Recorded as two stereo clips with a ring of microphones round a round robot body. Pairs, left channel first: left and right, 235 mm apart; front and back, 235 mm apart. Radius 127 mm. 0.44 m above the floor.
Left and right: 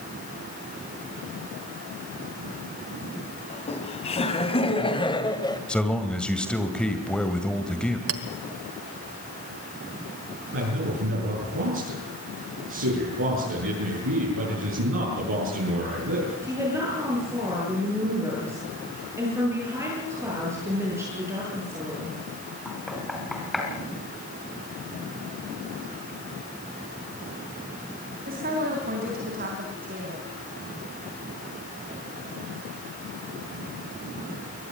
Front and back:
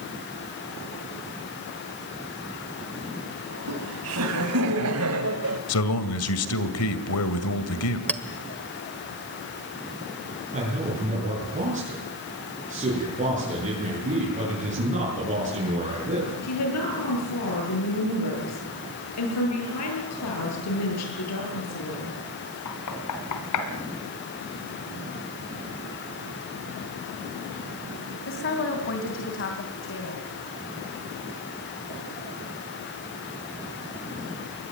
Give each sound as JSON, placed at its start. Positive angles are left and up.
{"t": 3.5, "sound": "laughter", "azimuth_deg": 150, "distance_m": 3.0}
{"t": 5.7, "sound": "a man speaking", "azimuth_deg": 5, "distance_m": 2.0}
{"t": 8.1, "sound": "a clink", "azimuth_deg": -85, "distance_m": 1.4}
{"t": 10.5, "sound": "a man speaking", "azimuth_deg": -120, "distance_m": 7.5}
{"t": 16.4, "sound": "a woman speaking", "azimuth_deg": -10, "distance_m": 9.5}
{"t": 22.6, "sound": "knocking", "azimuth_deg": 0, "distance_m": 2.5}
{"t": 28.3, "sound": "a woman speaking", "azimuth_deg": -35, "distance_m": 3.0}